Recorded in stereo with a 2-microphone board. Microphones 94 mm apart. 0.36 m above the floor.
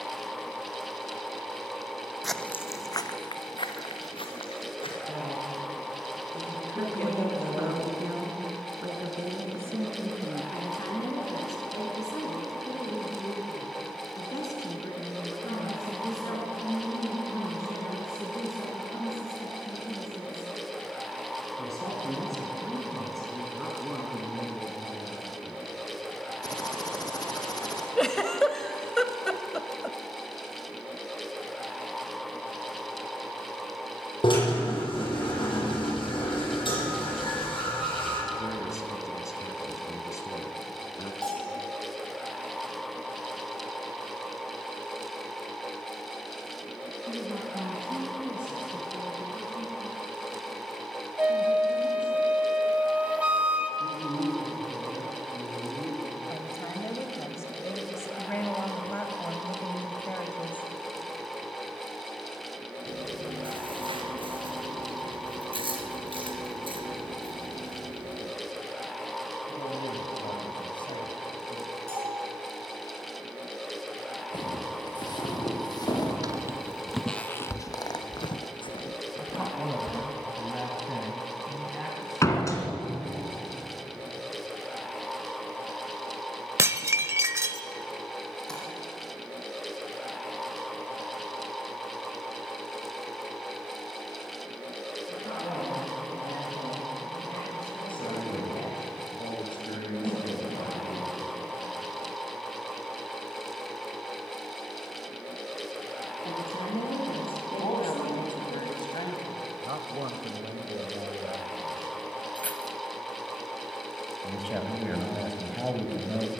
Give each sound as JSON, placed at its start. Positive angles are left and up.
{"t": 2.2, "sound": "footsteps", "side_deg": -5, "distance_m": 0.8}
{"t": 5.1, "sound": "a woman speaking", "side_deg": 20, "distance_m": 6.5}
{"t": 6.8, "sound": "a woman speaking", "side_deg": -30, "distance_m": 3.5}
{"t": 10.5, "sound": "a woman speaking", "side_deg": 40, "distance_m": 4.0}
{"t": 15.4, "sound": "a woman speaking", "side_deg": 35, "distance_m": 4.5}
{"t": 21.6, "sound": "a man speaking", "side_deg": 0, "distance_m": 5.0}
{"t": 23.5, "sound": "a man speaking", "side_deg": -10, "distance_m": 3.5}
{"t": 26.4, "sound": "typing on a keyboard", "side_deg": 45, "distance_m": 4.0}
{"t": 27.9, "sound": "a giggle", "side_deg": 5, "distance_m": 1.0}
{"t": 34.2, "sound": "a drill", "side_deg": 60, "distance_m": 8.0}
{"t": 38.4, "sound": "a man speaking", "side_deg": 35, "distance_m": 3.0}
{"t": 41.2, "sound": "a bell", "side_deg": 10, "distance_m": 5.5}
{"t": 47.1, "sound": "a woman speaking", "side_deg": -10, "distance_m": 3.5}
{"t": 51.2, "sound": "a flute", "side_deg": -15, "distance_m": 1.3}
{"t": 53.8, "sound": "a man speaking", "side_deg": -5, "distance_m": 4.5}
{"t": 56.3, "sound": "a woman speaking", "side_deg": 30, "distance_m": 2.0}
{"t": 58.2, "sound": "a woman speaking", "side_deg": 20, "distance_m": 2.0}
{"t": 62.9, "sound": "chewing", "side_deg": -65, "distance_m": 2.0}
{"t": 69.5, "sound": "a man speaking", "side_deg": 60, "distance_m": 3.0}
{"t": 71.9, "sound": "a bell", "side_deg": -25, "distance_m": 6.5}
{"t": 74.3, "sound": "footsteps", "side_deg": 55, "distance_m": 4.0}
{"t": 76.2, "sound": "footsteps", "side_deg": -45, "distance_m": 0.7}
{"t": 79.2, "sound": "a man speaking", "side_deg": 0, "distance_m": 2.0}
{"t": 82.2, "sound": "a door slam", "side_deg": 35, "distance_m": 3.0}
{"t": 86.6, "sound": "dishes clattering", "side_deg": -30, "distance_m": 1.0}
{"t": 88.5, "sound": "tapping", "side_deg": 5, "distance_m": 5.5}
{"t": 95.1, "sound": "a man speaking", "side_deg": 30, "distance_m": 8.0}
{"t": 97.9, "sound": "a man speaking", "side_deg": 60, "distance_m": 6.5}
{"t": 100.0, "sound": "a cough", "side_deg": 10, "distance_m": 9.5}
{"t": 106.2, "sound": "a woman speaking", "side_deg": 80, "distance_m": 6.5}
{"t": 107.6, "sound": "a woman speaking", "side_deg": 60, "distance_m": 2.5}
{"t": 109.6, "sound": "a man speaking", "side_deg": -55, "distance_m": 1.3}
{"t": 112.3, "sound": "keys jangling", "side_deg": 20, "distance_m": 1.2}
{"t": 114.2, "sound": "a man speaking", "side_deg": 0, "distance_m": 2.5}